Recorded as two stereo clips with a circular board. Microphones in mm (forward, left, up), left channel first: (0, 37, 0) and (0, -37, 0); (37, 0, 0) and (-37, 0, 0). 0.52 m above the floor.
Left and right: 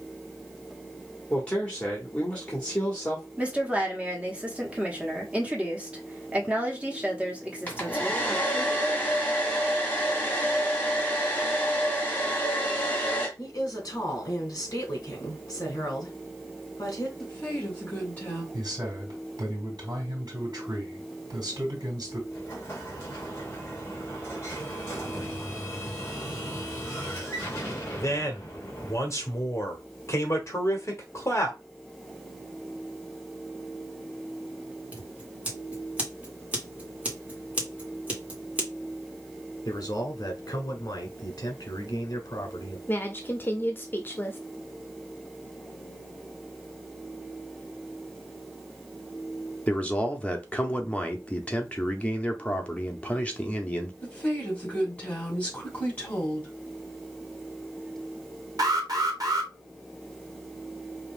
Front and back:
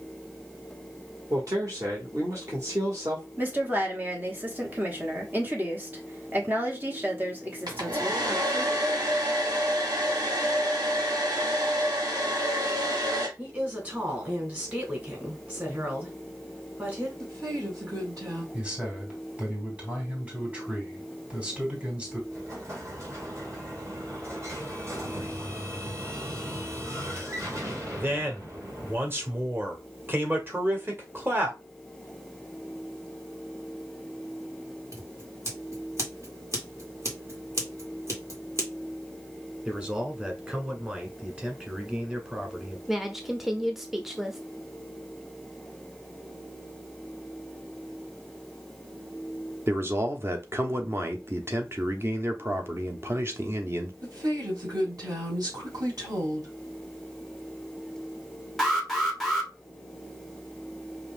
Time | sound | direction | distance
1.3 | a man speaking | 160° left | 1.6 m
3.4 | a woman speaking | 145° right | 1.3 m
7.7 | a hair dryer | 155° left | 1.7 m
13.4 | a woman speaking | 120° left | 2.5 m
17.2 | a woman speaking | 150° left | 3 m
18.5 | a man speaking | 105° right | 2 m
22.3 | an explosion | 140° left | 2 m
28.0 | a man speaking | 130° left | 1.3 m
34.9 | scissors | 155° right | 1.7 m
39.6 | a man speaking | 110° left | 1.5 m
42.9 | a woman speaking | 100° left | 0.7 m
49.7 | a man speaking | 150° left | 0.8 m
54.0 | a woman speaking | 160° left | 3 m
58.6 | an alarm | 85° right | 1.4 m